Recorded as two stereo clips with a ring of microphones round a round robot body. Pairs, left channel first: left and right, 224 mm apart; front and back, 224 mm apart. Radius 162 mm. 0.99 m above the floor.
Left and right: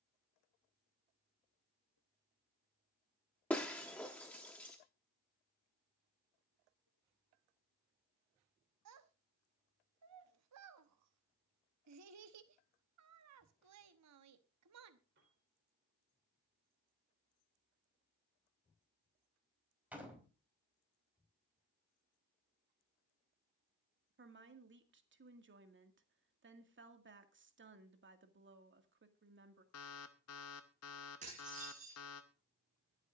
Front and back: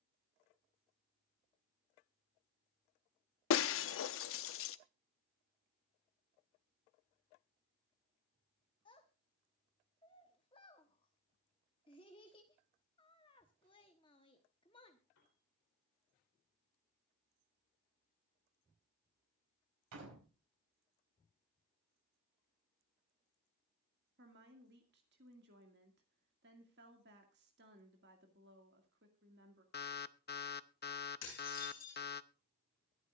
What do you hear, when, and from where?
3.5 s breaking glass: 5° left, 0.6 m
8.8 s a child speaking: 75° right, 1.0 m
15.2 s a piano: 35° right, 4 m
19.9 s a door slam: 175° right, 4.5 m
24.2 s a woman speaking: 125° right, 2 m
29.7 s an alarm: 50° left, 0.8 m
31.2 s dishes clattering: 20° right, 9 m